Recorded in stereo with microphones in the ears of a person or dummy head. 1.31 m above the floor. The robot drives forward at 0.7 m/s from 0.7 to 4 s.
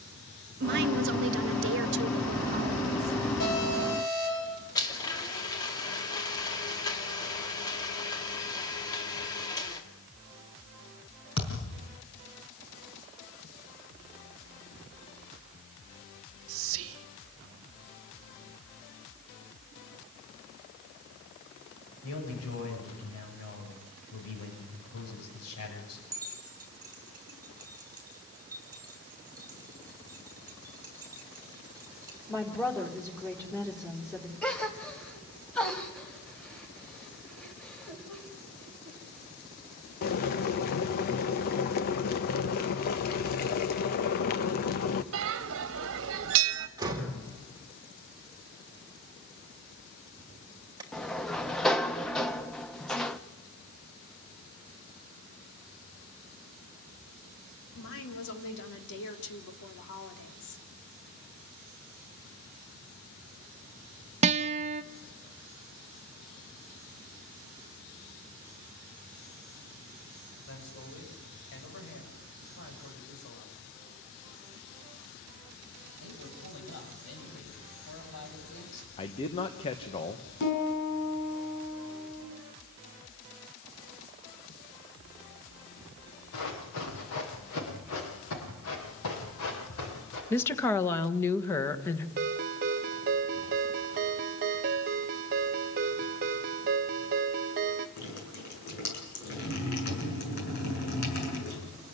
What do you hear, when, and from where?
0.6 s a woman speaking: 55° right (ahead or behind), 0.9 m; by 3.2 s 30° right (ahead or behind), 1.5 m
3.4 s an alarm: 55° left (ahead or behind), 10 m; by 4.5 s 50° left (ahead or behind), 10 m
4.8 s a blender: 25° left (ahead or behind), 2 m
11.4 s a thud: 30° left (ahead or behind), 5.5 m
16.5 s whispering: 75° right (ahead or behind), 1.1 m
22.0 s a man speaking: 85° left, 8 m
26.1 s keys jangling: 15° right (ahead or behind), 6.5 m
32.3 s a woman speaking: 15° left (ahead or behind), 3 m
34.4 s a gasp: 5° left (ahead or behind), 1.9 m
40.0 s boiling: 50° left (ahead or behind), 1.1 m
45.1 s a bell: 70° right (ahead or behind), 1.2 m
46.8 s a door slam: 20° right (ahead or behind), 2.5 m
50.9 s a sliding door: 5° left (ahead or behind), 0.8 m
57.8 s a woman speaking: 65° left (ahead or behind), 3.5 m
64.2 s a guitar: 35° right (ahead or behind), 0.9 m
70.5 s a man speaking: 60° left (ahead or behind), 8.5 m
76.0 s a man speaking: 85° left, 9 m
79.0 s a man speaking: 30° left (ahead or behind), 1.4 m
80.4 s a piano: 65° left (ahead or behind), 7 m
86.3 s running footsteps: 80° left, 9 m
90.3 s a woman speaking: 15° left (ahead or behind), 1.4 m
92.2 s a ringtone: 30° right (ahead or behind), 0.7 m
98.0 s dripping: 60° left (ahead or behind), 7.5 m